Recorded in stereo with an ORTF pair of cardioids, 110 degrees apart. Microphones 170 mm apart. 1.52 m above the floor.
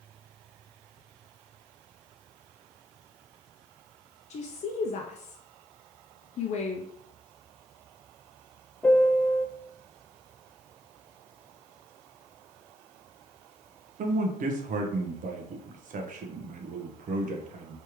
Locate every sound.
4.3 s a woman speaking: 45° left, 0.6 m
8.8 s a piano: 10° left, 0.7 m
14.0 s a man speaking: 50° right, 1.2 m